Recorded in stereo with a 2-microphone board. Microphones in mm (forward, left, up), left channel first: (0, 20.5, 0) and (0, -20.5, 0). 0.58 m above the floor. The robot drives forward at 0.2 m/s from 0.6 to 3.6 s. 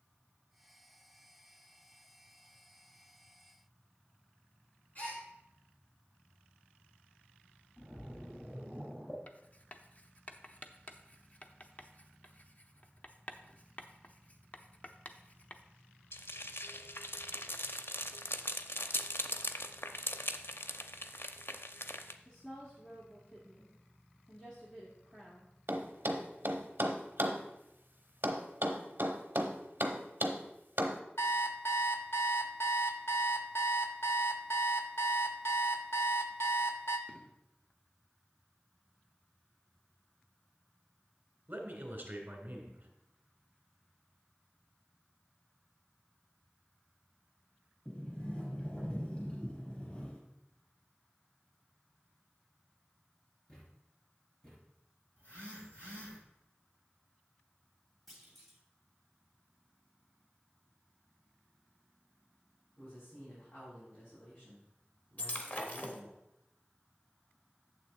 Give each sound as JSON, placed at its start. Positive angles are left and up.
{"t": 5.0, "sound": "a gasp", "side_deg": 40, "distance_m": 3.0}
{"t": 7.8, "sound": "a splash", "side_deg": -10, "distance_m": 1.4}
{"t": 9.3, "sound": "writing", "side_deg": 35, "distance_m": 0.6}
{"t": 16.1, "sound": "frying", "side_deg": 70, "distance_m": 0.5}
{"t": 22.2, "sound": "a woman speaking", "side_deg": 25, "distance_m": 1.6}
{"t": 25.7, "sound": "a thud", "side_deg": -55, "distance_m": 0.8}
{"t": 31.2, "sound": "an alarm clock", "side_deg": 75, "distance_m": 0.7}
{"t": 37.1, "sound": "an explosion", "side_deg": 25, "distance_m": 1.0}
{"t": 41.5, "sound": "a man speaking", "side_deg": -40, "distance_m": 2.5}
{"t": 47.9, "sound": "a sliding door", "side_deg": 30, "distance_m": 3.5}
{"t": 53.5, "sound": "a thud", "side_deg": 20, "distance_m": 2.5}
{"t": 55.2, "sound": "a phone buzzing", "side_deg": 55, "distance_m": 3.0}
{"t": 58.1, "sound": "a clunk", "side_deg": 0, "distance_m": 2.0}
{"t": 62.8, "sound": "a man speaking", "side_deg": 70, "distance_m": 4.0}
{"t": 65.2, "sound": "breaking glass", "side_deg": 40, "distance_m": 1.2}